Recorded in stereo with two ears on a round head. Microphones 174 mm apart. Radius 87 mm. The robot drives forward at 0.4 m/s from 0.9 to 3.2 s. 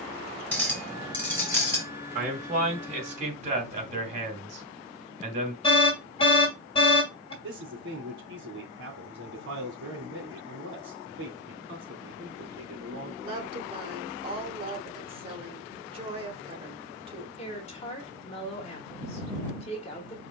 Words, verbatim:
I am flying to escape death at their hands, and then... This is a thing which easily happens and defiles very many, unless fate be constantly implicated along with love divine, all love excelling, joy of heaven. To air tart, mellow apples, take out the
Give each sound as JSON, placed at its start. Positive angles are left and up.
{"t": 0.5, "sound": "a clink", "side_deg": 10, "distance_m": 1.5}
{"t": 2.1, "sound": "a man speaking", "side_deg": -45, "distance_m": 1.8}
{"t": 5.6, "sound": "an alarm", "side_deg": 30, "distance_m": 2.0}
{"t": 7.4, "sound": "a man speaking", "side_deg": -70, "distance_m": 3.0}
{"t": 13.2, "sound": "a woman speaking", "side_deg": -30, "distance_m": 1.2}
{"t": 17.4, "sound": "a woman speaking", "side_deg": 35, "distance_m": 1.5}